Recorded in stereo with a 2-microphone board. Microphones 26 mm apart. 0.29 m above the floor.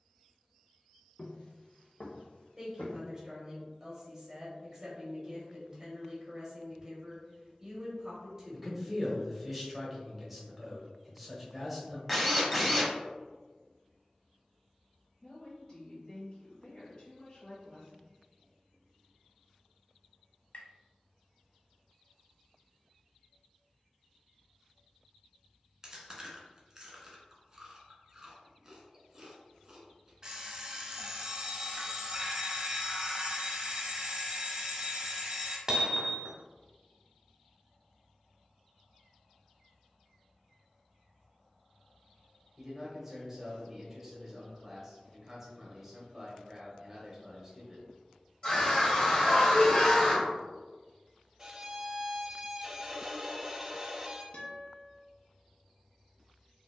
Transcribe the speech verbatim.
"Thank you, Mother's darling," Elsie said, accepting the gift and tenderly caressing the giver. "You and Papa, You too." can feel the fish striking against the boat in such vast numbers. No, indeed, thank you. They are too much like lessons. He did not concern himself with the interests of his own class, and consequently some thought him proud and others thought him stupid.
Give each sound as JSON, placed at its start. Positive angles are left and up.
{"t": 1.2, "sound": "footsteps", "side_deg": 55, "distance_m": 1.2}
{"t": 2.6, "sound": "a woman speaking", "side_deg": -25, "distance_m": 1.0}
{"t": 8.5, "sound": "a man speaking", "side_deg": -10, "distance_m": 1.0}
{"t": 12.1, "sound": "a drill", "side_deg": 0, "distance_m": 0.6}
{"t": 15.2, "sound": "a woman speaking", "side_deg": 25, "distance_m": 1.2}
{"t": 20.5, "sound": "tapping", "side_deg": 65, "distance_m": 0.6}
{"t": 25.8, "sound": "chewing", "side_deg": -20, "distance_m": 0.9}
{"t": 30.2, "sound": "an alarm clock", "side_deg": -30, "distance_m": 0.8}
{"t": 35.7, "sound": "hammering", "side_deg": -30, "distance_m": 0.6}
{"t": 42.6, "sound": "a man speaking", "side_deg": -15, "distance_m": 1.0}
{"t": 48.4, "sound": "a scream", "side_deg": 30, "distance_m": 1.2}
{"t": 51.4, "sound": "a violin", "side_deg": -20, "distance_m": 0.6}
{"t": 54.3, "sound": "a guitar", "side_deg": 60, "distance_m": 0.8}